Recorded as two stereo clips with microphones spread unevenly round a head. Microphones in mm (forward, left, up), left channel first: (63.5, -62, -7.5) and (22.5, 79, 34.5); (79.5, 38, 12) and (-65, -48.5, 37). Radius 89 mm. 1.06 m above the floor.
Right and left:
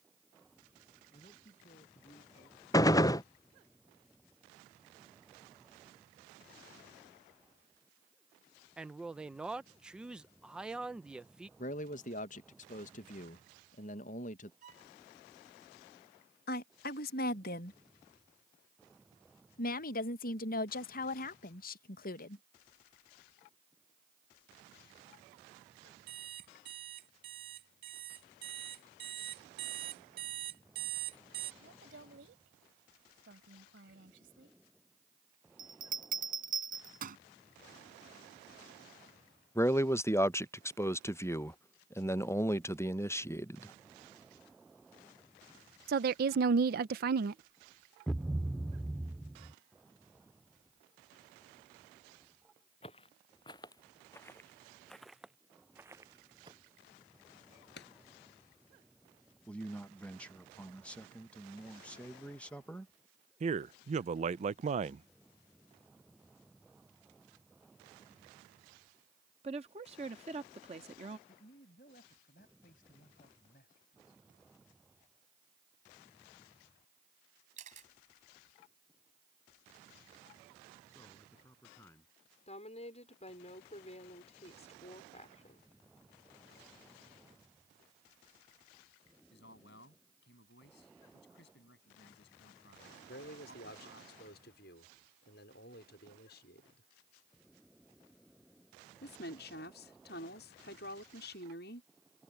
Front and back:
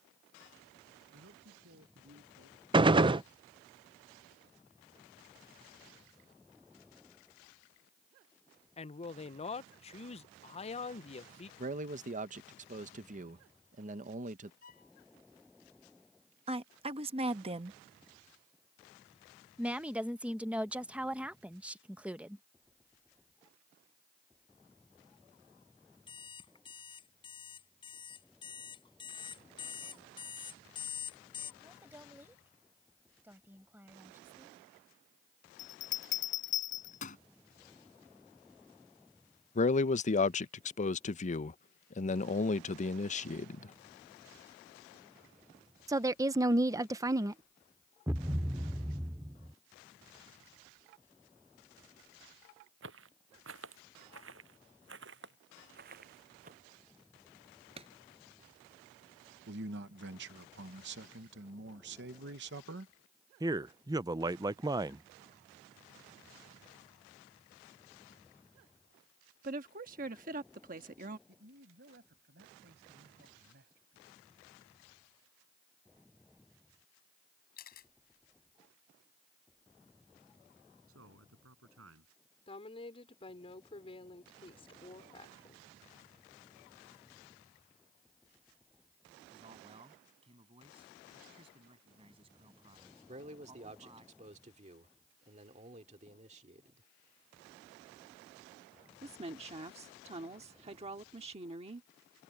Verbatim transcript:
And will they not choose Ion the Effigy? Rarely was the object exposed to view, and then only to... I, I was mad then. Mammy doesn't seem to know just how it happened, she concluded. Want to go, Malik? Funky inquired anxiously. Rarely was the object exposed to view, and then only to the initiated. So there is no need of defining it. Will you not venture upon a second and more savory supper? Here, you have a light like mine. But of course you're to fit up the place at your own. It needs no effort for that place to look like a masterpiece. So, at the proper time. Dominated by no prevailing taste or fashion. Is all well? Came a voice, which Crispin recognizes Count Pride. Rarely was the object exposed to view, and then only to the initiated. This meant shafts, tunnels, hydraulic machinery,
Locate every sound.
1.1 s a man speaking: 130° right; by 2.6 s 125° right
2.7 s a gunshot: 90° right
8.8 s a man speaking: 10° left
11.6 s a man speaking: 100° right
14.6 s a violin: 75° left
16.5 s a woman speaking: 90° right
19.6 s a woman speaking: 65° right
26.1 s an alarm clock: 100° left
31.6 s a woman speaking: 135° left
35.6 s a bell: 80° left
39.5 s a man speaking: 10° right
45.9 s a woman speaking: 135° left
48.1 s a thud: 165° left
52.8 s footsteps: 140° right; by 56.6 s 165° left
57.8 s a pop: 90° right
59.5 s a man speaking: 145° right
63.4 s a man speaking: 145° left
69.4 s a woman speaking: 165° left
71.3 s a man speaking: 120° right
77.6 s a camera shutter: 70° left
80.9 s a man speaking: 150° right
82.5 s a woman speaking: 30° right
89.3 s a man speaking: 90° right
93.1 s a man speaking: 95° right
99.0 s a woman speaking: 95° right